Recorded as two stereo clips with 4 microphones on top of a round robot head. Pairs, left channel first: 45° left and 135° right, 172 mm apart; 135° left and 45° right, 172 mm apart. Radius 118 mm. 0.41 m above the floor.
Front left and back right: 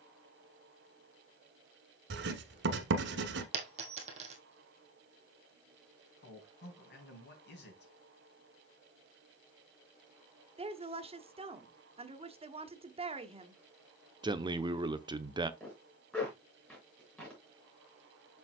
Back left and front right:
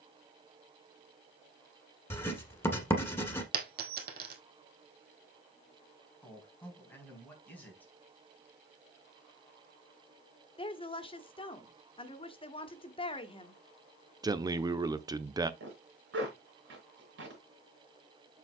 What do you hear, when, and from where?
2.1 s writing: 150° right, 1.4 m
3.5 s a dropped coin: 80° right, 1.5 m
6.2 s a man speaking: 55° left, 4 m
10.6 s a woman speaking: straight behind, 1.4 m
14.2 s a man speaking: 95° right, 0.9 m
15.6 s a zipper: 40° right, 4.5 m